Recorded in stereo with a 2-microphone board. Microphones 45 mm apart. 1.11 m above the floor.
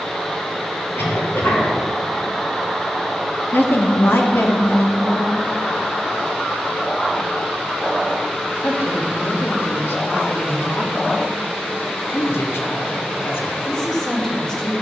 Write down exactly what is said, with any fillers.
Nothing like getting comfortable. Okay, another thing is properly unwrapping. Please do check that because pieces sometimes do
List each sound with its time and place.
0.9 s a cough: 80° left, 3.5 m
3.5 s a woman speaking: 70° left (ahead or behind), 1.7 m
8.6 s a woman speaking: 70° left (ahead or behind), 3 m
12.1 s a man speaking: 75° left (ahead or behind), 2 m
13.7 s a woman speaking: 10° left (ahead or behind), 3.5 m